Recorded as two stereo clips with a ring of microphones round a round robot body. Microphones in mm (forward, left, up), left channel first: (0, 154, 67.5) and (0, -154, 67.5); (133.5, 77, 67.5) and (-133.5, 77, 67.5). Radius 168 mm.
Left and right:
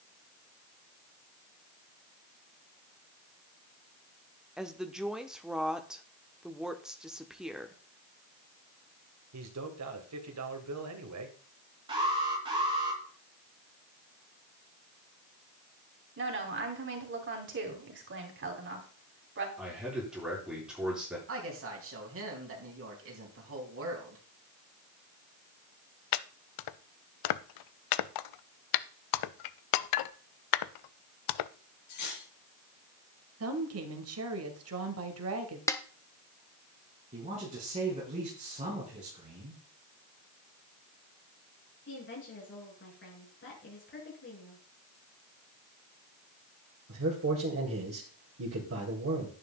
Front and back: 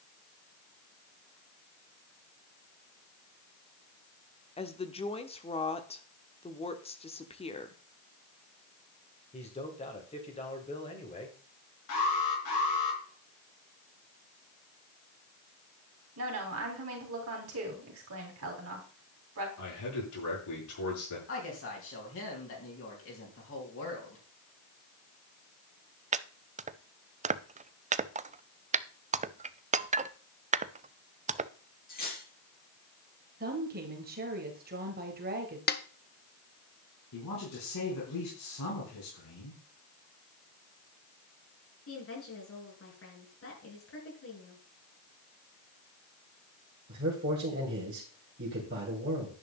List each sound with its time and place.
4.6 s a woman speaking: 5° right, 1.2 m
9.3 s a man speaking: 65° right, 2.5 m
11.9 s an alarm: 15° right, 6.5 m
16.2 s a woman speaking: 140° right, 3.5 m
19.6 s a man speaking: 5° right, 8 m
21.3 s a woman speaking: 45° right, 4 m
26.1 s chopping: 115° left, 0.5 m
31.9 s cutlery clinking: 60° left, 5 m
33.4 s a woman speaking: 125° right, 2 m
35.7 s a snare drum: 15° left, 1.1 m
37.1 s a woman speaking: 25° right, 4.5 m
41.9 s a woman speaking: 35° left, 6 m
46.9 s a man speaking: 130° right, 3 m